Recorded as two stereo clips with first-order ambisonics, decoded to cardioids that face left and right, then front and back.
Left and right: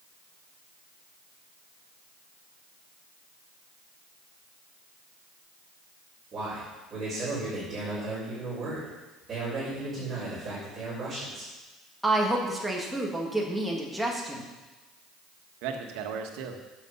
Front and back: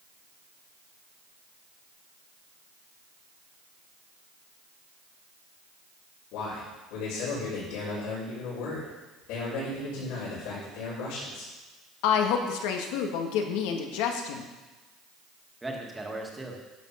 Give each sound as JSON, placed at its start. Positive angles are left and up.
{"t": 6.3, "sound": "a man speaking", "azimuth_deg": -20, "distance_m": 5.0}
{"t": 12.0, "sound": "a woman speaking", "azimuth_deg": 0, "distance_m": 1.7}
{"t": 15.6, "sound": "a man speaking", "azimuth_deg": -100, "distance_m": 1.6}